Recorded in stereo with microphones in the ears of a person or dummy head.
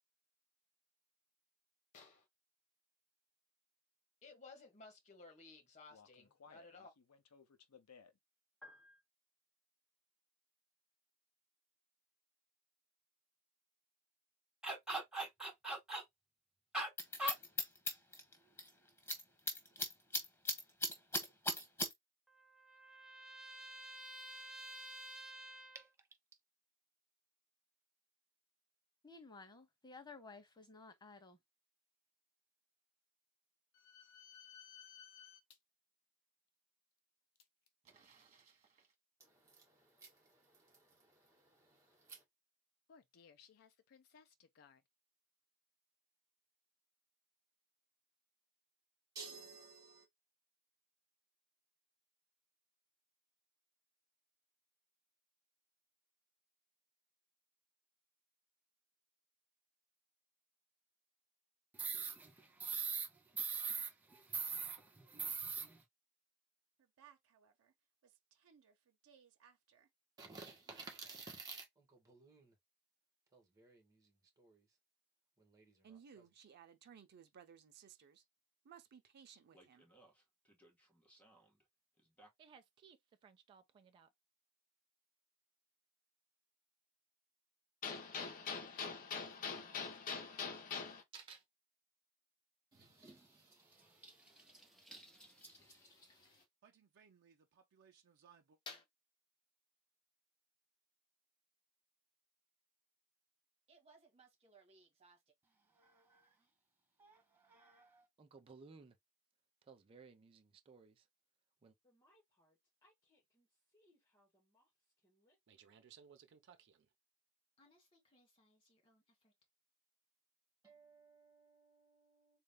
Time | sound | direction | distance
1.9 | an explosion | 40° left (ahead or behind) | 1.4 m
4.2 | a woman speaking | 40° left (ahead or behind) | 1.5 m
5.9 | a man speaking | 85° left | 0.7 m
8.6 | a piano | 5° left (ahead or behind) | 1.7 m
14.6 | a dog barking | 5° right (ahead or behind) | 2.5 m
17.0 | scissors | 15° left (ahead or behind) | 0.8 m
22.3 | a trumpet | centre (ahead or behind) | 0.5 m
25.8 | dripping | 15° right (ahead or behind) | 0.6 m
29.0 | a woman speaking | 25° left (ahead or behind) | 0.8 m
33.7 | a violin | 50° left (ahead or behind) | 0.7 m
35.5 | a crack | 50° left (ahead or behind) | 0.8 m
37.8 | an explosion | 40° right (ahead or behind) | 1.7 m
39.2 | a crack | 20° right (ahead or behind) | 1.9 m
42.9 | a woman speaking | 50° left (ahead or behind) | 0.6 m
49.1 | a chime | 20° right (ahead or behind) | 2 m
61.7 | a scream | 10° right (ahead or behind) | 1.5 m
66.8 | a woman speaking | 70° right (ahead or behind) | 1.0 m
70.2 | tearing paper | 25° right (ahead or behind) | 1.4 m
71.8 | a man speaking | 20° right (ahead or behind) | 2.0 m
75.8 | a woman speaking | 50° right (ahead or behind) | 0.7 m
79.5 | a man speaking | 5° left (ahead or behind) | 2 m
82.4 | a woman speaking | 30° right (ahead or behind) | 0.6 m
87.8 | a gunshot | 45° left (ahead or behind) | 1.1 m
91.1 | a camera shutter | 30° right (ahead or behind) | 1.5 m
92.7 | running footsteps | 25° right (ahead or behind) | 3 m
96.6 | a man speaking | 50° right (ahead or behind) | 0.7 m
98.7 | a clap | 25° left (ahead or behind) | 1.1 m
103.7 | a woman speaking | 35° right (ahead or behind) | 1.8 m
105.4 | a squeak | 15° right (ahead or behind) | 3 m
108.2 | a man speaking | 30° right (ahead or behind) | 0.8 m
111.8 | a woman speaking | 20° left (ahead or behind) | 1.9 m
115.5 | a man speaking | 65° right (ahead or behind) | 1.0 m
117.6 | a woman speaking | 30° left (ahead or behind) | 2 m
120.6 | a guitar | 20° right (ahead or behind) | 3 m